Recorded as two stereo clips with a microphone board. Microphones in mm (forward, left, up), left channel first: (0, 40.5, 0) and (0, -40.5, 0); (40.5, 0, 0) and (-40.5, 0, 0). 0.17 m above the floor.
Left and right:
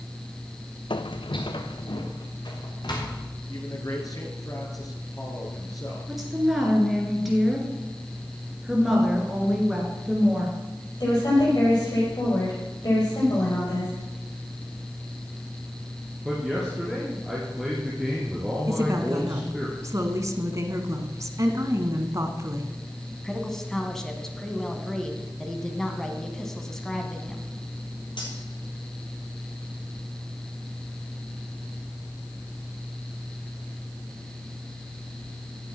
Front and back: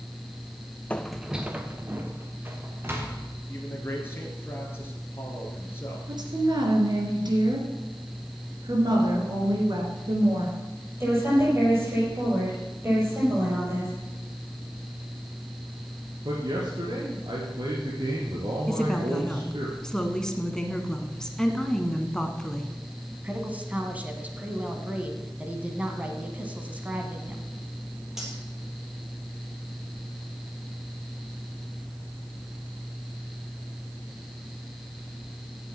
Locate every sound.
0.9 s footsteps: 75° left, 0.6 m; by 3.2 s 120° left, 3.5 m
3.5 s a man speaking: 55° left, 2.5 m
6.1 s a woman speaking: straight behind, 2.5 m
11.0 s a woman speaking: 120° left, 5.5 m
16.2 s a man speaking: 175° right, 2 m
18.7 s a woman speaking: 75° right, 1.2 m
23.2 s a woman speaking: 160° left, 1.3 m
28.2 s cutlery clinking: 95° left, 3 m